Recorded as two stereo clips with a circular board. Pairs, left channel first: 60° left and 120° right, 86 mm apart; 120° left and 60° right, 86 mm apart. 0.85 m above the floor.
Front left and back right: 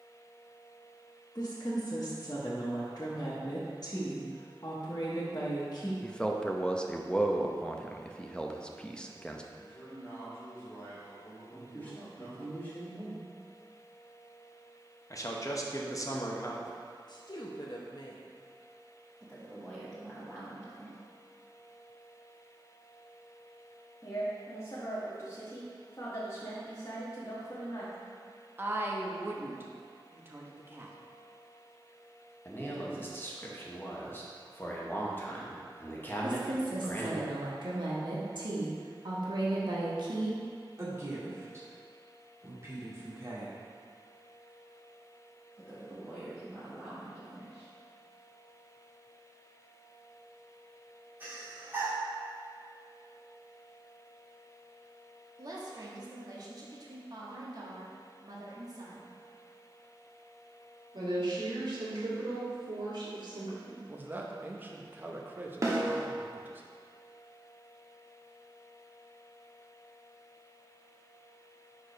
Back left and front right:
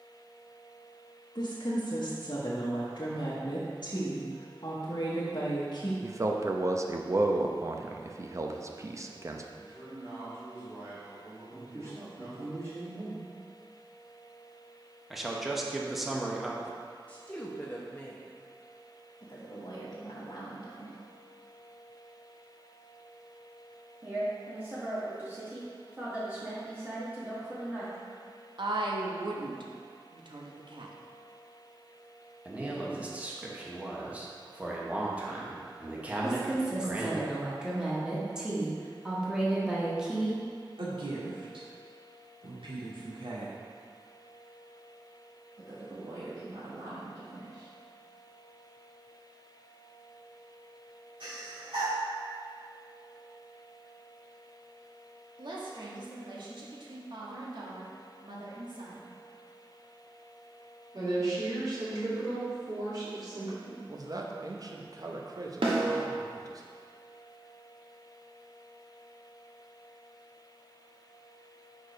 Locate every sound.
1.4 s a woman speaking: 95° left, 0.8 m
6.0 s a man speaking: 20° right, 0.5 m
9.5 s a man speaking: 5° right, 2.0 m
11.5 s a man speaking: 10° right, 1.9 m
15.1 s a man speaking: 25° left, 0.8 m
17.1 s a woman speaking: 50° left, 0.6 m
19.2 s a woman speaking: 140° left, 1.1 m
24.0 s a woman speaking: 5° left, 1.1 m
28.6 s a woman speaking: 60° right, 0.8 m
32.5 s a man speaking: 5° left, 1.1 m
36.2 s a woman speaking: 140° right, 1.4 m
40.8 s a woman speaking: 65° right, 1.8 m
45.6 s a woman speaking: 45° right, 1.4 m
51.2 s breathing: 55° right, 2 m
55.4 s a woman speaking: 85° right, 1.4 m
60.9 s a woman speaking: 100° right, 2 m
63.9 s a man speaking: 65° right, 0.6 m
65.6 s a snare drum: 65° right, 1.2 m